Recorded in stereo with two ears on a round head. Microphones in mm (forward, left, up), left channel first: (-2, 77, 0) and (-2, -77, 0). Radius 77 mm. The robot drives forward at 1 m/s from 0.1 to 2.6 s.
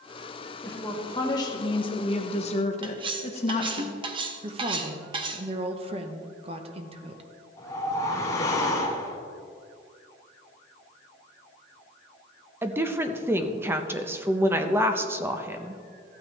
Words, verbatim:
If we're punished, it means that we have deserved it. It's not true. Your father and their old friend got into it. A different thing, Countess, from when I last saw him.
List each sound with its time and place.
0.6 s a woman speaking: 15° left (ahead or behind), 2 m; by 3.8 s 35° left (ahead or behind), 0.9 m
2.8 s cutlery clinking: 30° right (ahead or behind), 0.9 m
4.4 s a woman speaking: 35° right (ahead or behind), 0.9 m
7.6 s a whoosh: 20° left (ahead or behind), 1.7 m
12.6 s a woman speaking: 15° right (ahead or behind), 0.7 m